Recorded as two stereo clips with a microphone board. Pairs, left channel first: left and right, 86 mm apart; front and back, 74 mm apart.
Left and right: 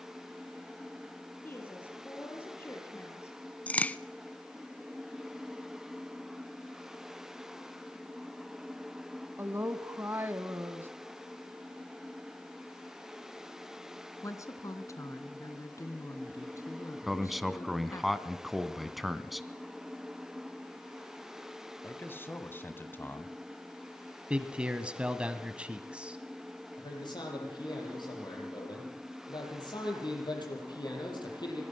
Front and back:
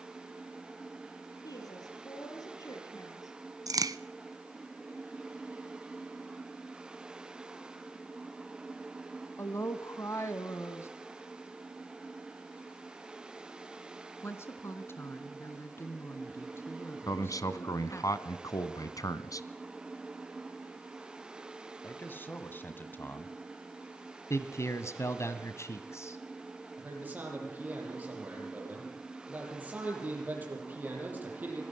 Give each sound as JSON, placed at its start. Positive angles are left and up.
{"t": 1.4, "sound": "a woman speaking", "azimuth_deg": 25, "distance_m": 6.0}
{"t": 3.7, "sound": "a crack", "azimuth_deg": 160, "distance_m": 0.6}
{"t": 9.4, "sound": "a woman speaking", "azimuth_deg": -35, "distance_m": 1.6}
{"t": 14.2, "sound": "a woman speaking", "azimuth_deg": 50, "distance_m": 2.5}
{"t": 17.1, "sound": "a man speaking", "azimuth_deg": 0, "distance_m": 1.6}
{"t": 21.8, "sound": "a man speaking", "azimuth_deg": 45, "distance_m": 2.0}
{"t": 24.3, "sound": "a man speaking", "azimuth_deg": -20, "distance_m": 1.4}
{"t": 26.8, "sound": "a man speaking", "azimuth_deg": 115, "distance_m": 8.5}